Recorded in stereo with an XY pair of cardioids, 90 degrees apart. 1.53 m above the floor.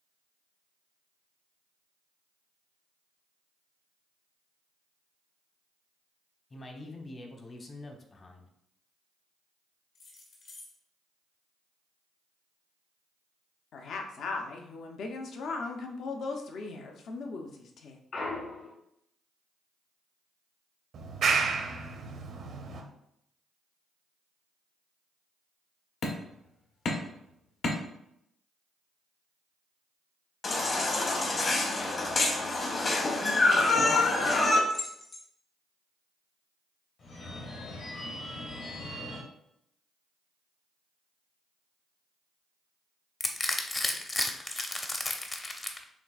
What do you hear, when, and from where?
6.5 s a man speaking: 40° left, 0.9 m
9.9 s keys jangling: 70° left, 1.2 m
13.7 s a woman speaking: 70° left, 0.7 m
18.1 s a clunk: 50° left, 1.3 m
20.9 s a clap: 70° right, 0.7 m
26.0 s hammering: 65° left, 1.0 m
30.4 s a baby crying: 50° left, 1.1 m
34.7 s keys jangling: 55° left, 1.4 m
37.0 s a phone ringing: 65° left, 1.4 m
43.2 s crushing: 30° left, 0.7 m